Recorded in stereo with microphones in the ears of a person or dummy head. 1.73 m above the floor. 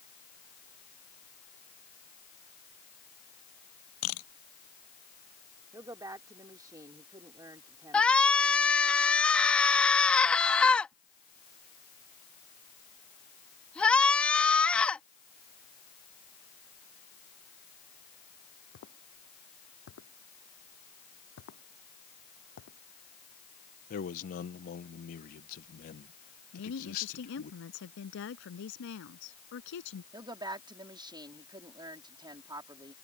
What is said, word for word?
He'll go back to the machine. He couldn't learn to tend. Ah! There was none among the myriads of men that Many interesting implements have been dug from these mounds, or kitchen. He'll go back to the machine. He couldn't learn to tend properly.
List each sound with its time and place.
4.0 s a camera shutter: 85° left
5.7 s a woman speaking: 20° right (ahead or behind)
7.9 s a shout: centre (ahead or behind)
18.7 s footsteps: 50° left (ahead or behind); by 22.8 s 55° left (ahead or behind)
23.9 s a man speaking: 45° left (ahead or behind)
26.5 s a woman speaking: 75° left (ahead or behind)
30.1 s a woman speaking: 20° right (ahead or behind)